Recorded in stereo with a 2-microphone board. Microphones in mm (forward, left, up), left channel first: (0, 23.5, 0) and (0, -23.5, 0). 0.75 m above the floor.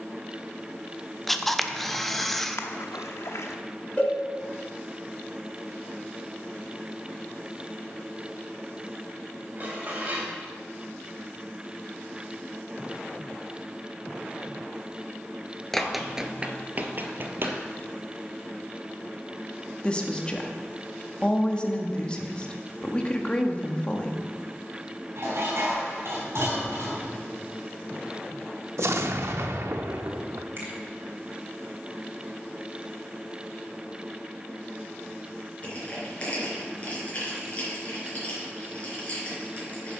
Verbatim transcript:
This was Jack, always an enthusiast, but we could agree with him fully.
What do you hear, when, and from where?
1.3 s a camera shutter: 5° left (ahead or behind), 0.5 m
2.6 s a splash: 80° left, 0.8 m
4.0 s a cowbell: 20° left (ahead or behind), 4.5 m
9.6 s dishes clattering: 40° right (ahead or behind), 3 m
15.7 s running footsteps: 5° left (ahead or behind), 0.8 m; by 17.6 s 60° right (ahead or behind), 1.4 m
19.8 s a woman speaking: 20° left (ahead or behind), 1.1 m
25.2 s dishes clattering: 70° right (ahead or behind), 3 m
28.8 s an explosion: 75° right (ahead or behind), 0.7 m
30.6 s a finger snap: 45° right (ahead or behind), 3.5 m
35.6 s crushing: 30° left (ahead or behind), 4 m